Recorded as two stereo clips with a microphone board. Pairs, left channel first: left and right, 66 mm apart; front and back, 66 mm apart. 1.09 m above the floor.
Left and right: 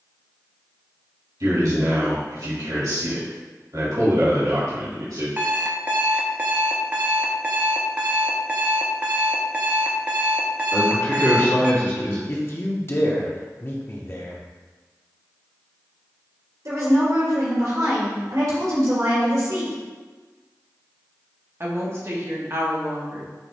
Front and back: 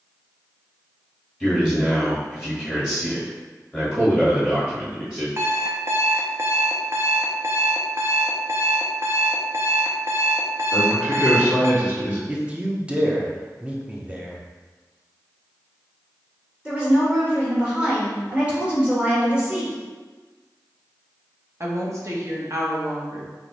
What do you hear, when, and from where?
1.4 s a man speaking: 95° right, 1.9 m
5.4 s an alarm clock: 150° right, 0.6 m
10.7 s a man speaking: 135° left, 1.9 m
12.3 s a man speaking: 115° left, 0.8 m
16.6 s a woman speaking: 110° right, 2 m
21.6 s a woman speaking: 135° right, 1.1 m